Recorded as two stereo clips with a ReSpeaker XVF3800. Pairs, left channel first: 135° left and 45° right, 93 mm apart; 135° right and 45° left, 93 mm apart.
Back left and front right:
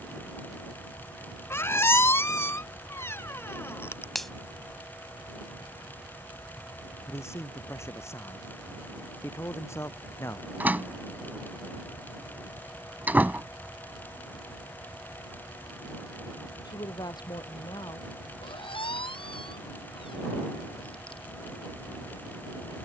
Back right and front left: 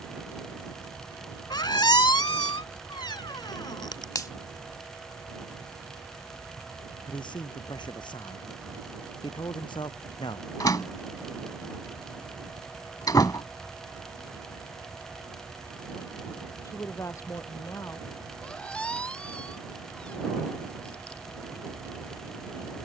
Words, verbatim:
He seemed to brush it aside. He told himself, no. She would have asked Morton now.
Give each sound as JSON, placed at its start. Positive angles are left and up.
{"t": 1.5, "sound": "a squeak", "azimuth_deg": -165}
{"t": 4.2, "sound": "a finger snap", "azimuth_deg": -135}
{"t": 7.0, "sound": "a man speaking", "azimuth_deg": -165}
{"t": 10.6, "sound": "a door slam", "azimuth_deg": -110}
{"t": 16.6, "sound": "a woman speaking", "azimuth_deg": 170}
{"t": 18.4, "sound": "a squeak", "azimuth_deg": 145}